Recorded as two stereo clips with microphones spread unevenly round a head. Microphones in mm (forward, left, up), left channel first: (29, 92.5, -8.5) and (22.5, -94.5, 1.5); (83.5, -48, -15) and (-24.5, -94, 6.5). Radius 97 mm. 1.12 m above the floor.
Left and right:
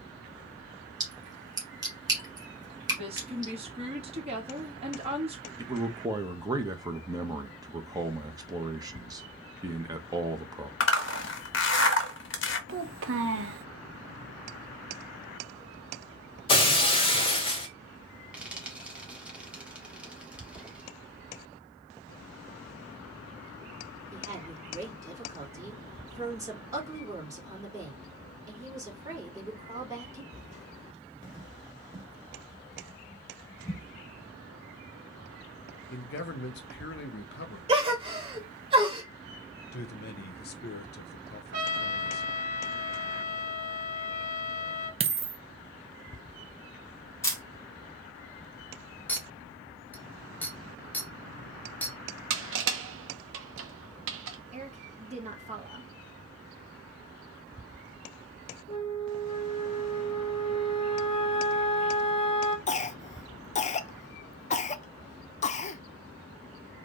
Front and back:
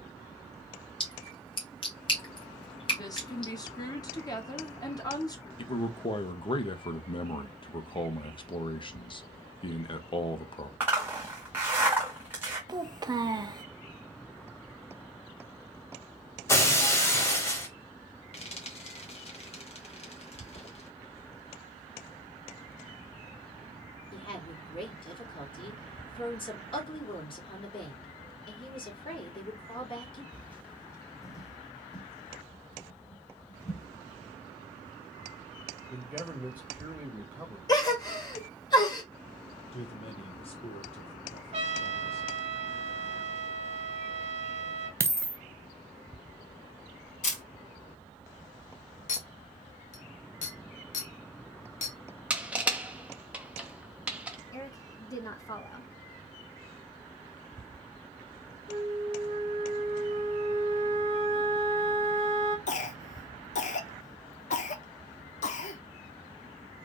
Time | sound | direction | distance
1.0 | a splash | 25° right | 1.7 m
2.9 | a woman speaking | 30° right | 1.8 m
5.6 | a man speaking | 20° right | 0.9 m
10.8 | a zipper | 120° left | 0.7 m
12.7 | a child speaking | 105° right | 0.8 m
16.5 | breaking glass | 85° left | 0.9 m
18.3 | frying | 10° right | 1.6 m
24.1 | a woman speaking | 20° right | 2.5 m
30.3 | footsteps | 60° right | 1.7 m
35.9 | a man speaking | 115° left | 0.8 m
37.7 | a gasp | 35° right | 1.5 m
39.7 | a man speaking | 60° left | 0.7 m
41.5 | a trumpet | 125° right | 1.5 m
45.0 | a dropped coin | 125° right | 0.5 m
47.2 | a camera shutter | 10° left | 2 m
49.1 | a clink | 5° left | 0.9 m
52.3 | crushing | 75° right | 0.9 m
54.5 | a woman speaking | 40° right | 1.1 m
58.7 | a flute | 145° left | 0.9 m
62.7 | a cough | 35° left | 0.6 m